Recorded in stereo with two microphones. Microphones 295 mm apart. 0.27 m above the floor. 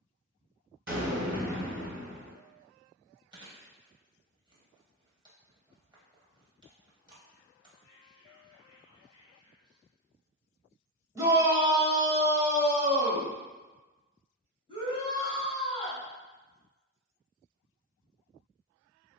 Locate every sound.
0.9 s an explosion: 40° right (ahead or behind), 1.1 m
3.3 s chewing: 15° right (ahead or behind), 0.7 m
7.8 s whispering: 15° right (ahead or behind), 0.9 m
11.2 s a shout: 10° right (ahead or behind), 1.4 m
14.7 s a shout: 15° left (ahead or behind), 1.3 m